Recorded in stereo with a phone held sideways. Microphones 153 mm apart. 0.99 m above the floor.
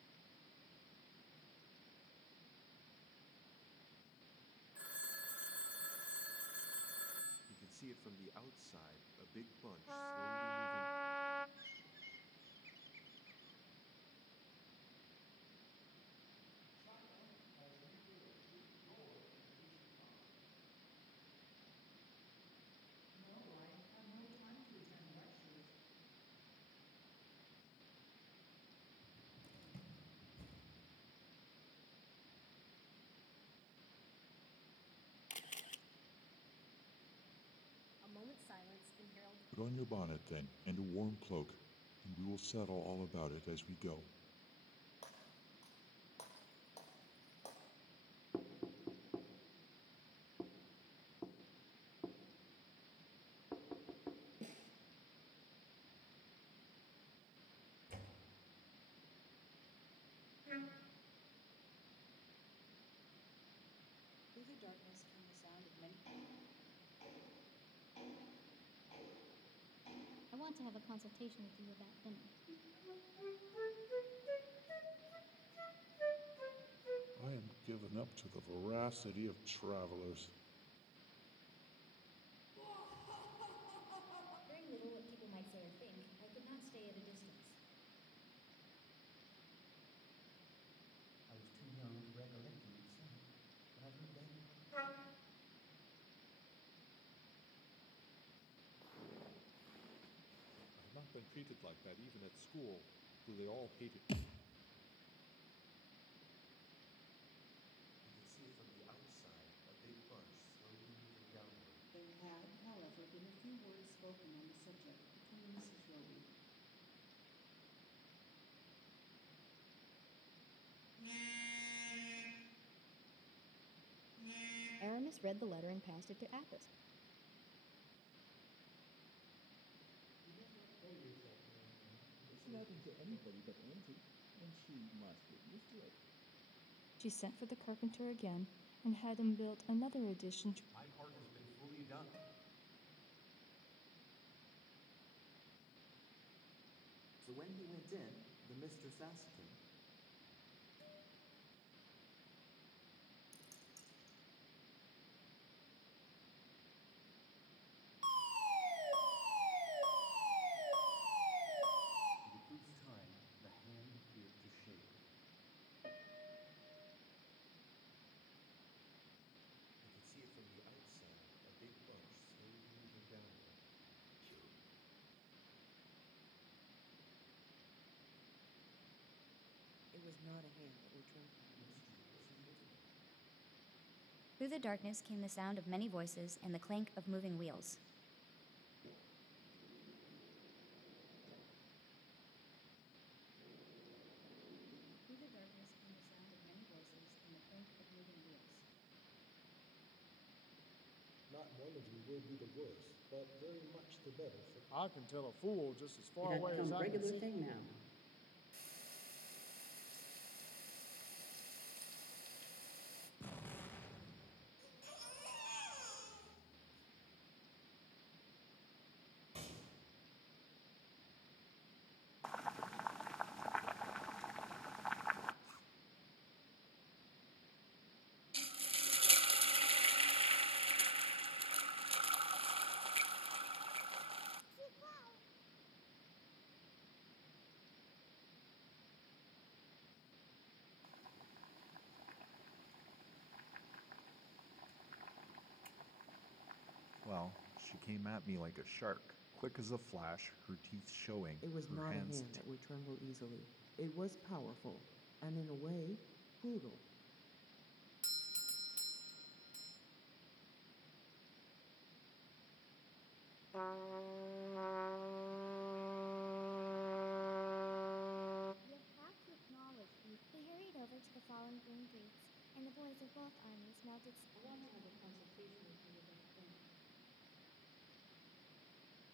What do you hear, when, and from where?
4.8 s a phone ringing: 10° right (ahead or behind), 3 m
7.5 s a man speaking: centre (ahead or behind), 0.9 m
9.9 s a trumpet: centre (ahead or behind), 0.7 m
11.6 s a bird: 20° right (ahead or behind), 0.9 m
16.8 s a man speaking: 50° left (ahead or behind), 7 m
23.1 s a woman speaking: 75° left (ahead or behind), 9.5 m
29.0 s a cupboard door: 65° left (ahead or behind), 6 m
35.3 s a camera shutter: 55° left (ahead or behind), 0.8 m
38.0 s a woman speaking: 15° right (ahead or behind), 1.8 m
39.5 s a man speaking: 40° left (ahead or behind), 0.5 m
45.0 s breaking glass: 45° left (ahead or behind), 4.5 m
48.3 s knocking: 5° left (ahead or behind), 2 m
54.4 s a snare drum: 55° right (ahead or behind), 4 m
57.9 s a door slam: 70° right (ahead or behind), 3.5 m
60.5 s a trumpet: 65° right (ahead or behind), 3 m
64.3 s a woman speaking: 45° left (ahead or behind), 2.0 m
66.0 s ticking: 45° left (ahead or behind), 5 m
70.3 s a woman speaking: 35° right (ahead or behind), 1.6 m
72.5 s a flute: 15° left (ahead or behind), 3.5 m
77.2 s a man speaking: 40° right (ahead or behind), 0.9 m
82.6 s laughter: 50° left (ahead or behind), 4.5 m
84.5 s a woman speaking: 60° left (ahead or behind), 4 m
91.3 s a man speaking: 15° left (ahead or behind), 5 m
94.7 s a trumpet: 20° left (ahead or behind), 2 m
98.8 s footsteps: 20° left (ahead or behind), 5 m; by 100.7 s 5° right (ahead or behind), 6 m
100.8 s a man speaking: 50° left (ahead or behind), 0.7 m
104.1 s a thud: 35° left (ahead or behind), 1.1 m
108.0 s a man speaking: 20° left (ahead or behind), 5.5 m
111.9 s a woman speaking: 55° left (ahead or behind), 2.5 m
115.6 s a snare drum: 20° left (ahead or behind), 4 m
121.0 s a car horn: 30° left (ahead or behind), 10 m
124.8 s a woman speaking: 50° right (ahead or behind), 0.7 m
130.2 s a man speaking: 60° left (ahead or behind), 4 m
132.3 s a man speaking: 65° right (ahead or behind), 1.1 m
137.0 s a woman speaking: 45° left (ahead or behind), 0.5 m
140.7 s a man speaking: 15° left (ahead or behind), 6 m
142.1 s a guitar: 5° right (ahead or behind), 4 m
147.2 s a man speaking: 15° right (ahead or behind), 2.5 m
150.8 s a guitar: 70° left (ahead or behind), 5 m
153.3 s dishes clattering: 20° left (ahead or behind), 7 m
158.0 s a fire alarm: 55° right (ahead or behind), 3.5 m
162.2 s a man speaking: 25° left (ahead or behind), 2 m
165.8 s a piano: 65° right (ahead or behind), 1.6 m
169.8 s a man speaking: 80° right, 3.5 m
174.2 s whispering: 40° right (ahead or behind), 3 m
179.9 s a woman speaking: 65° right (ahead or behind), 1.0 m
181.4 s a man speaking: 40° left (ahead or behind), 7 m
184.4 s a woman speaking: centre (ahead or behind), 0.8 m
188.8 s a sliding door: 55° right (ahead or behind), 5 m
195.1 s a woman speaking: 85° left, 1.5 m
201.3 s a man speaking: 45° right (ahead or behind), 3 m
204.7 s a man speaking: 35° left (ahead or behind), 0.7 m
206.2 s a woman speaking: 75° right (ahead or behind), 3 m
208.5 s frying: 75° right (ahead or behind), 1.8 m
213.2 s an explosion: 15° left (ahead or behind), 0.5 m
214.6 s a baby crying: 80° left, 5.5 m
219.3 s a gunshot: 40° right (ahead or behind), 5 m
222.2 s boiling: 5° left (ahead or behind), 0.9 m
225.4 s a zipper: 20° left (ahead or behind), 3 m
228.3 s frying: 40° right (ahead or behind), 0.8 m
234.5 s a child speaking: 20° left (ahead or behind), 1.1 m
240.8 s boiling: 70° right (ahead or behind), 2.0 m
247.1 s a man speaking: 20° right (ahead or behind), 0.6 m
251.4 s a woman speaking: 25° left (ahead or behind), 0.9 m
258.0 s a doorbell: 50° right (ahead or behind), 1.7 m
263.5 s a trumpet: 10° left (ahead or behind), 0.5 m
268.6 s a woman speaking: 25° left (ahead or behind), 1.0 m
270.3 s a woman speaking: 45° left (ahead or behind), 0.8 m
274.4 s a woman speaking: 50° right (ahead or behind), 3.5 m